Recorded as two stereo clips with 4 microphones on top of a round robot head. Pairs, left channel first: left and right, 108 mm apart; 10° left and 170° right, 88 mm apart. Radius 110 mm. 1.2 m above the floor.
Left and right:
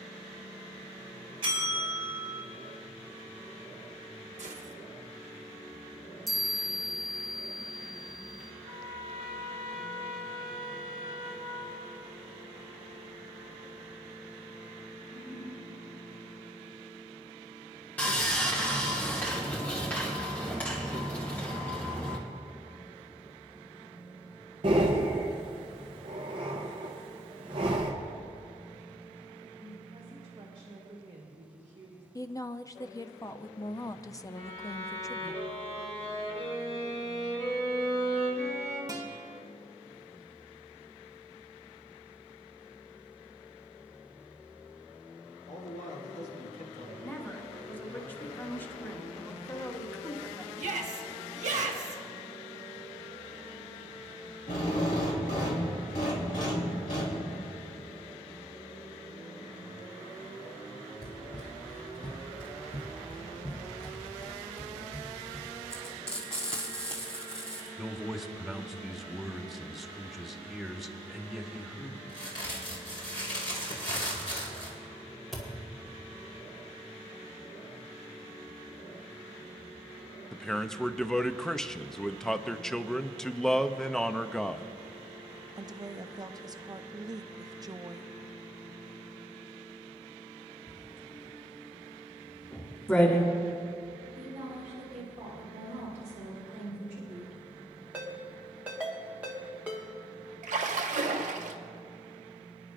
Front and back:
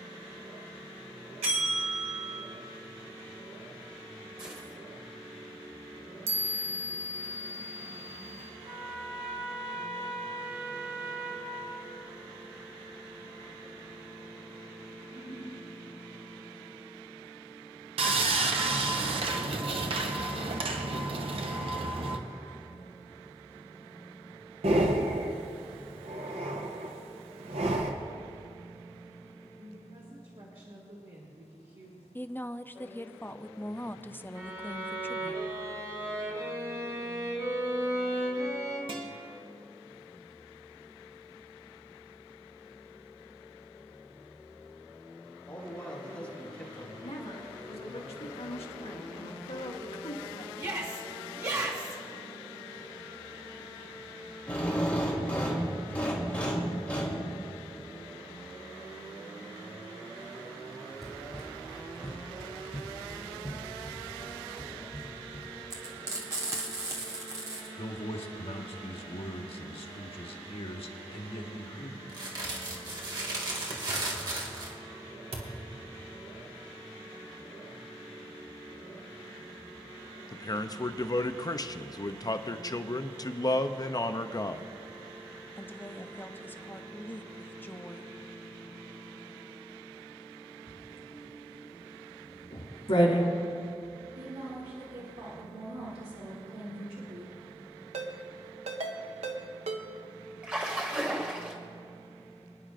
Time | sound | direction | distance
1.4 | a bell | 145° right | 1.7 m
4.4 | a gunshot | 120° right | 1.2 m
6.3 | a chime | straight behind | 1.0 m
8.7 | a trumpet | 160° right | 2.5 m
15.0 | a giggle | 150° right | 4.5 m
18.0 | sawing | 170° left | 0.8 m
24.6 | breathing | 140° right | 0.7 m
29.6 | a woman speaking | 140° right | 2 m
32.1 | a woman speaking | 60° left | 0.6 m
34.4 | a violin | 140° left | 3.5 m
38.9 | a guitar | 145° right | 0.9 m
45.5 | a man speaking | 85° left | 2.5 m
47.0 | a woman speaking | 15° left | 1.6 m
50.6 | a shout | 110° right | 1.5 m
54.5 | a drill | 85° left | 2.5 m
61.0 | running footsteps | 100° left | 1.2 m
65.7 | frying | 140° left | 1.0 m
67.8 | a man speaking | straight ahead | 1.4 m
72.1 | a crack | 150° left | 1.9 m
75.3 | a thud | straight behind | 1.5 m
80.3 | a man speaking | 5° left | 0.6 m
85.6 | a woman speaking | 50° right | 0.7 m
90.7 | writing | 15° left | 3 m
94.2 | a woman speaking | 160° right | 3 m
97.9 | a ringtone | 170° right | 1.0 m
100.4 | a splash | 90° right | 0.7 m